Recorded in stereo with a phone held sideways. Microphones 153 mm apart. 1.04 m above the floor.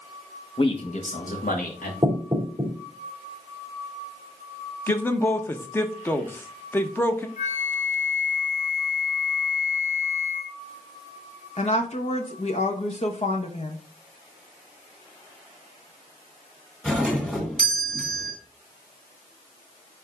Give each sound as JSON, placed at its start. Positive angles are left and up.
{"t": 0.6, "sound": "a man speaking", "side_deg": 35, "distance_m": 1.4}
{"t": 2.0, "sound": "knocking", "side_deg": -20, "distance_m": 3.0}
{"t": 4.9, "sound": "a man speaking", "side_deg": 15, "distance_m": 1.0}
{"t": 7.4, "sound": "a flute", "side_deg": 55, "distance_m": 1.3}
{"t": 11.6, "sound": "a woman speaking", "side_deg": 50, "distance_m": 1.2}
{"t": 16.9, "sound": "a doorbell", "side_deg": 5, "distance_m": 2.0}